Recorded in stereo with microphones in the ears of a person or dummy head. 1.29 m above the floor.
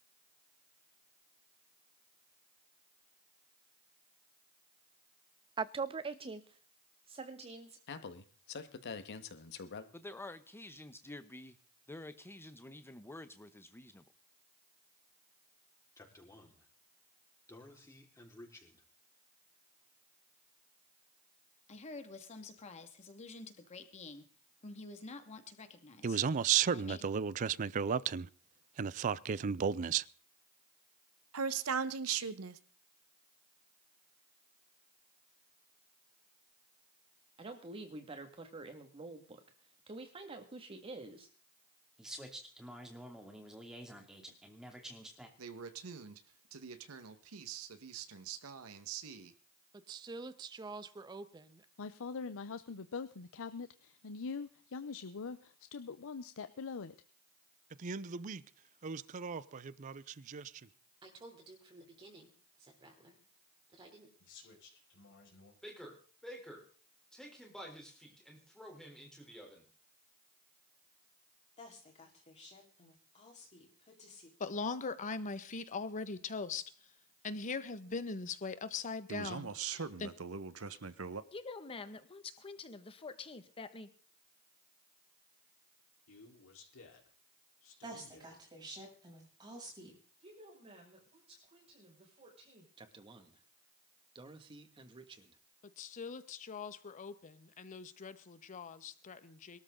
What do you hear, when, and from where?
5.6 s a woman speaking: 25° right (ahead or behind), 0.6 m; by 7.8 s 30° right (ahead or behind), 2.5 m
7.9 s a man speaking: 65° left (ahead or behind), 1.7 m
9.9 s a man speaking: 10° left (ahead or behind), 1.0 m
16.0 s a man speaking: 20° left (ahead or behind), 4.5 m
21.7 s a woman speaking: 35° left (ahead or behind), 2 m
26.0 s a man speaking: 40° right (ahead or behind), 0.6 m
31.3 s a woman speaking: 80° right, 1.3 m
37.4 s a woman speaking: 30° right (ahead or behind), 2 m
42.0 s a man speaking: 5° right (ahead or behind), 3 m
45.4 s a man speaking: 80° right, 1.6 m
49.7 s a woman speaking: 20° right (ahead or behind), 1.2 m
51.8 s a woman speaking: 70° left (ahead or behind), 0.8 m
57.7 s a man speaking: 40° right (ahead or behind), 0.9 m
61.0 s a woman speaking: 25° right (ahead or behind), 3.5 m
64.2 s a man speaking: 60° left (ahead or behind), 6 m
65.6 s a man speaking: centre (ahead or behind), 4 m
71.6 s a woman speaking: 35° left (ahead or behind), 4 m
74.4 s a woman speaking: 45° left (ahead or behind), 1.5 m
79.1 s a man speaking: 70° right (ahead or behind), 1.3 m
81.3 s a woman speaking: 30° left (ahead or behind), 1.8 m
86.1 s a man speaking: 70° left (ahead or behind), 4 m
87.8 s a woman speaking: 20° right (ahead or behind), 8 m
90.2 s a woman speaking: 35° right (ahead or behind), 6 m
92.8 s a man speaking: 25° right (ahead or behind), 2 m
95.6 s a woman speaking: 40° left (ahead or behind), 1.2 m